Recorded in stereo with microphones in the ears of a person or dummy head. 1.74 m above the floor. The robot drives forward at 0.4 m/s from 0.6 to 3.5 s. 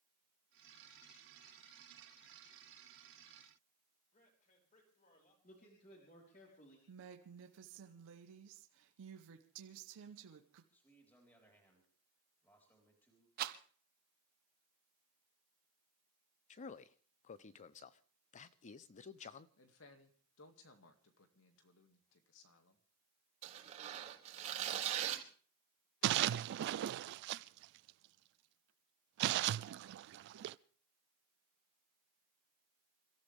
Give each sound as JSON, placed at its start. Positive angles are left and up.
{"t": 4.1, "sound": "a man speaking", "side_deg": 40, "distance_m": 6.0}
{"t": 5.4, "sound": "a man speaking", "side_deg": 45, "distance_m": 4.5}
{"t": 6.9, "sound": "a woman speaking", "side_deg": -75, "distance_m": 2.0}
{"t": 10.7, "sound": "a man speaking", "side_deg": 10, "distance_m": 4.0}
{"t": 13.4, "sound": "a rattle", "side_deg": -55, "distance_m": 1.2}
{"t": 16.5, "sound": "a man speaking", "side_deg": 45, "distance_m": 0.6}
{"t": 19.6, "sound": "a man speaking", "side_deg": 80, "distance_m": 2.0}
{"t": 23.4, "sound": "tearing paper", "side_deg": -40, "distance_m": 3.0}
{"t": 26.0, "sound": "a splash", "side_deg": -65, "distance_m": 0.6}